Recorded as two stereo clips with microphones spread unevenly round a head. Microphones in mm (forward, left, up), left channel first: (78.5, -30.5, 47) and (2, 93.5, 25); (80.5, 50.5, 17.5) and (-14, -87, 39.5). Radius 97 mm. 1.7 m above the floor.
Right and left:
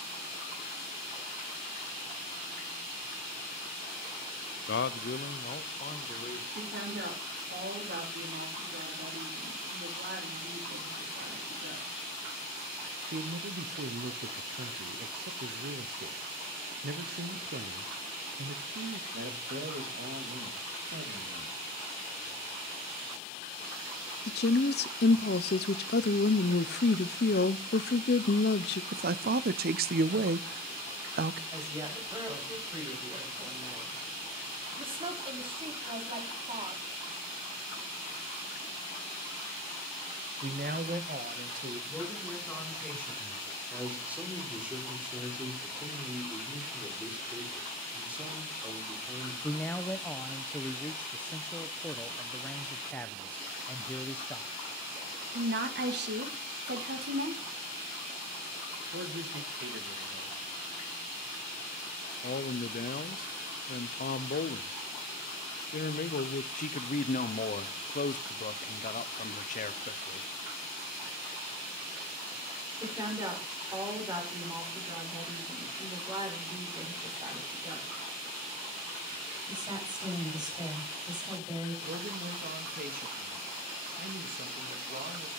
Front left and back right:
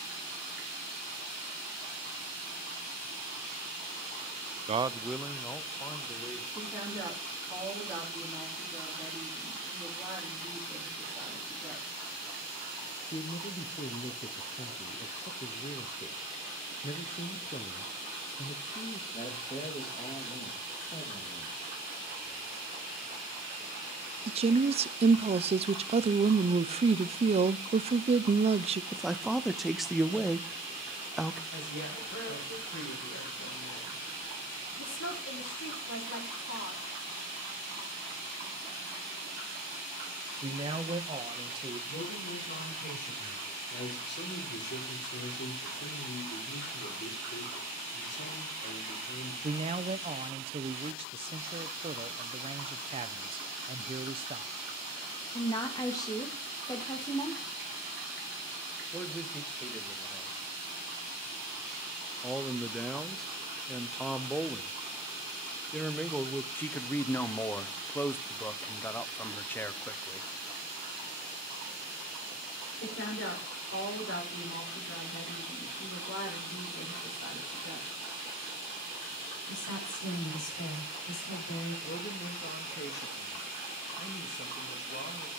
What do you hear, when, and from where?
4.7 s a man speaking: 75° right, 0.5 m; by 6.5 s 10° right, 2.5 m
6.5 s a woman speaking: 140° left, 4 m
13.1 s a man speaking: 115° left, 1.0 m
19.1 s a man speaking: 120° left, 3 m
24.3 s a woman speaking: 75° right, 0.7 m
28.9 s a man speaking: 145° left, 0.7 m
31.5 s a woman speaking: 50° left, 8.5 m
34.8 s a woman speaking: 70° left, 5 m
40.4 s a man speaking: 170° left, 1.4 m
41.9 s a man speaking: 20° left, 8 m
43.7 s a man speaking: 40° left, 4.5 m
49.4 s a man speaking: 120° right, 0.6 m
55.3 s a woman speaking: 130° left, 2.5 m
58.9 s a man speaking: 145° left, 1.6 m
62.2 s a man speaking: 35° right, 0.8 m
66.5 s a man speaking: 25° right, 1.0 m
72.8 s a woman speaking: 55° left, 7.5 m
79.5 s a woman speaking: 60° left, 8.5 m
81.8 s a man speaking: 100° left, 2.5 m